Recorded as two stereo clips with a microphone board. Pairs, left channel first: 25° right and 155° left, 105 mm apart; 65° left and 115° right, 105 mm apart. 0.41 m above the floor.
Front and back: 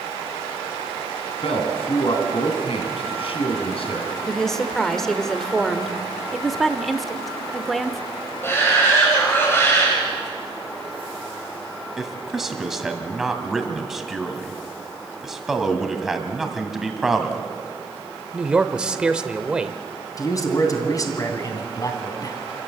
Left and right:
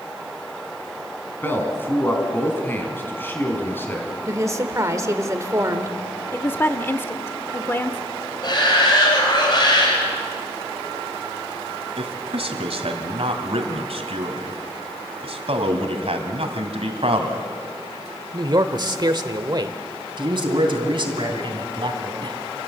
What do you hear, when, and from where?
1.4 s a man speaking: straight ahead, 3.5 m
4.3 s a woman speaking: 105° right, 1.5 m
6.3 s a woman speaking: 65° left, 0.8 m
8.4 s a shout: 40° left, 2.5 m
12.0 s a man speaking: 115° right, 2 m
18.3 s a man speaking: 125° right, 1.0 m
20.2 s a man speaking: 75° right, 3 m